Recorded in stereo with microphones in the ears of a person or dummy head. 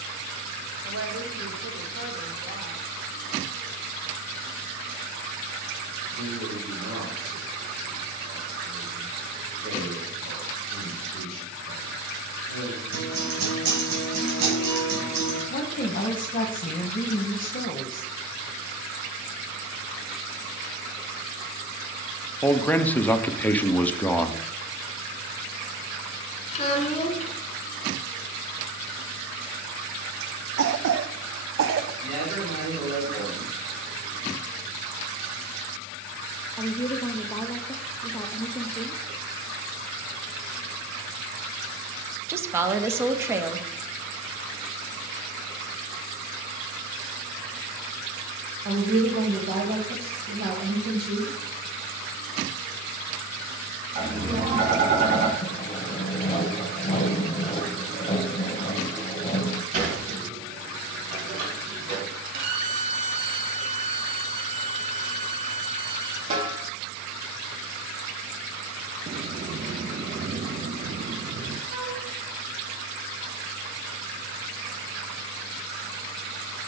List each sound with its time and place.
0.8 s a woman speaking: 75° right (ahead or behind), 2 m; by 2.8 s 65° right (ahead or behind), 3 m
6.1 s a man speaking: 45° right (ahead or behind), 3.5 m
12.9 s a guitar: 70° right (ahead or behind), 4.5 m
15.5 s a woman speaking: 45° left (ahead or behind), 0.8 m
22.4 s a man speaking: 5° left (ahead or behind), 0.7 m
26.5 s a child speaking: 30° left (ahead or behind), 1.6 m
30.6 s a cough: 65° right (ahead or behind), 0.5 m
32.0 s a man speaking: 85° right, 4 m
36.6 s a woman speaking: 10° left (ahead or behind), 0.6 m
42.3 s a woman speaking: 20° right (ahead or behind), 0.8 m
48.6 s a woman speaking: 60° right (ahead or behind), 2 m
54.0 s tapping: 55° right (ahead or behind), 3.5 m
55.4 s sawing: 30° left (ahead or behind), 1.5 m
59.7 s a sliding door: 60° right (ahead or behind), 4.5 m
62.3 s a violin: 70° right (ahead or behind), 1.7 m
66.3 s a snare drum: 55° right (ahead or behind), 2.5 m
69.1 s a sliding door: 40° right (ahead or behind), 0.6 m
71.7 s a flute: 65° right (ahead or behind), 2.5 m